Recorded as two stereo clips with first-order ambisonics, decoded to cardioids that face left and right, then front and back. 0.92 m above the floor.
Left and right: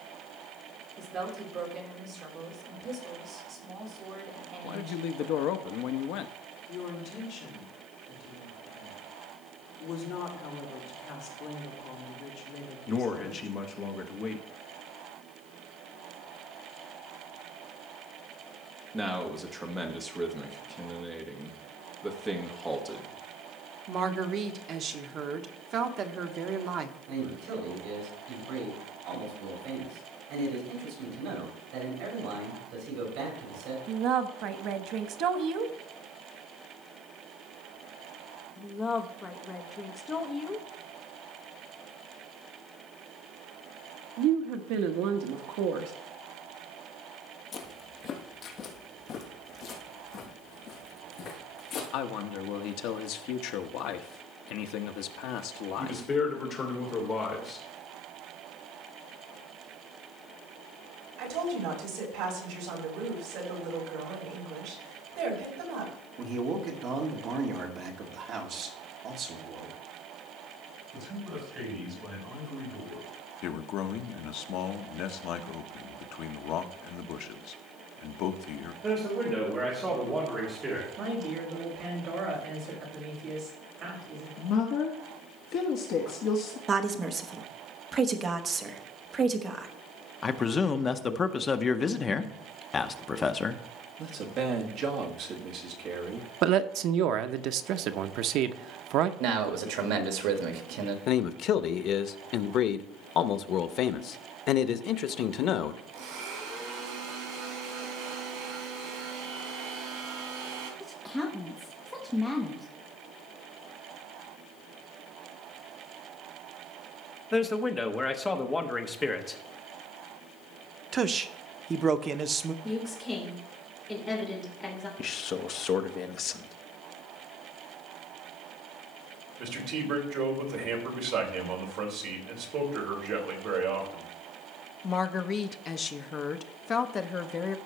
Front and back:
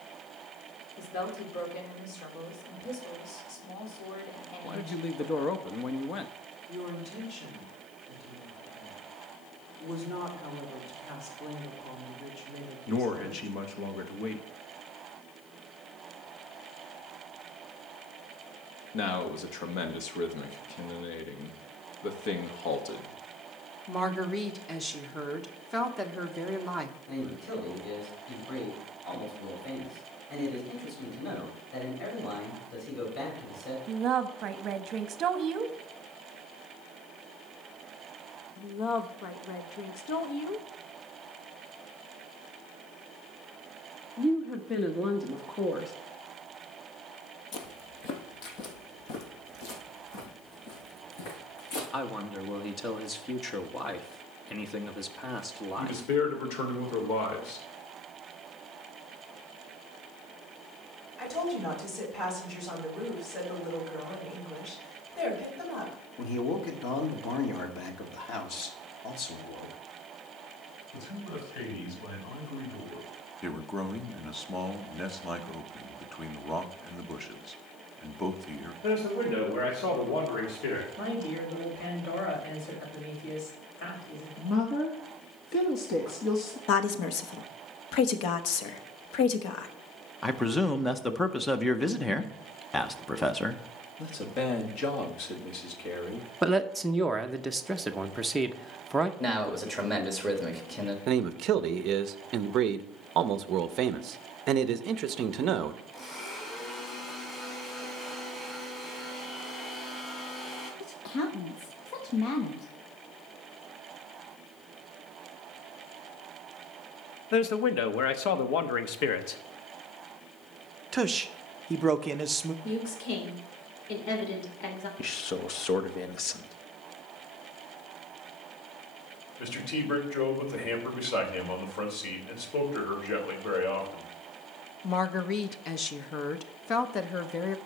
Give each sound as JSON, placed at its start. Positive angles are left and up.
{"t": 1.0, "sound": "a woman speaking", "azimuth_deg": -35, "distance_m": 3.0}
{"t": 4.6, "sound": "a man speaking", "azimuth_deg": 60, "distance_m": 0.7}
{"t": 6.7, "sound": "a woman speaking", "azimuth_deg": 50, "distance_m": 6.0}
{"t": 12.9, "sound": "a man speaking", "azimuth_deg": 35, "distance_m": 1.3}
{"t": 18.9, "sound": "a man speaking", "azimuth_deg": -10, "distance_m": 1.4}
{"t": 23.9, "sound": "a woman speaking", "azimuth_deg": -80, "distance_m": 1.0}
{"t": 27.1, "sound": "a man speaking", "azimuth_deg": -65, "distance_m": 5.5}
{"t": 33.9, "sound": "a woman speaking", "azimuth_deg": -130, "distance_m": 0.9}
{"t": 38.6, "sound": "a woman speaking", "azimuth_deg": 20, "distance_m": 1.0}
{"t": 44.2, "sound": "a woman speaking", "azimuth_deg": -75, "distance_m": 0.9}
{"t": 47.5, "sound": "footsteps", "azimuth_deg": 35, "distance_m": 1.6}
{"t": 51.9, "sound": "a man speaking", "azimuth_deg": 70, "distance_m": 1.1}
{"t": 55.8, "sound": "a man speaking", "azimuth_deg": 25, "distance_m": 2.5}
{"t": 61.2, "sound": "a woman speaking", "azimuth_deg": -65, "distance_m": 4.5}
{"t": 66.2, "sound": "a man speaking", "azimuth_deg": -40, "distance_m": 2.0}
{"t": 70.9, "sound": "a man speaking", "azimuth_deg": -25, "distance_m": 5.5}
{"t": 73.4, "sound": "a man speaking", "azimuth_deg": 75, "distance_m": 0.9}
{"t": 78.8, "sound": "a man speaking", "azimuth_deg": -15, "distance_m": 2.5}
{"t": 81.0, "sound": "a woman speaking", "azimuth_deg": -35, "distance_m": 5.5}
{"t": 84.4, "sound": "a woman speaking", "azimuth_deg": 50, "distance_m": 1.3}
{"t": 86.7, "sound": "a woman speaking", "azimuth_deg": -25, "distance_m": 1.0}
{"t": 90.2, "sound": "a man speaking", "azimuth_deg": 70, "distance_m": 0.6}
{"t": 94.0, "sound": "a man speaking", "azimuth_deg": -45, "distance_m": 1.7}
{"t": 96.4, "sound": "a man speaking", "azimuth_deg": -100, "distance_m": 0.6}
{"t": 99.2, "sound": "a man speaking", "azimuth_deg": -85, "distance_m": 1.7}
{"t": 101.1, "sound": "a man speaking", "azimuth_deg": 135, "distance_m": 0.6}
{"t": 105.9, "sound": "a blender", "azimuth_deg": -85, "distance_m": 5.0}
{"t": 110.8, "sound": "a woman speaking", "azimuth_deg": 5, "distance_m": 0.9}
{"t": 117.3, "sound": "a man speaking", "azimuth_deg": 10, "distance_m": 1.0}
{"t": 120.9, "sound": "a man speaking", "azimuth_deg": -130, "distance_m": 0.5}
{"t": 122.6, "sound": "a woman speaking", "azimuth_deg": 10, "distance_m": 3.5}
{"t": 125.0, "sound": "a man speaking", "azimuth_deg": 40, "distance_m": 0.8}
{"t": 129.4, "sound": "a man speaking", "azimuth_deg": -45, "distance_m": 3.0}
{"t": 134.8, "sound": "a woman speaking", "azimuth_deg": 40, "distance_m": 0.6}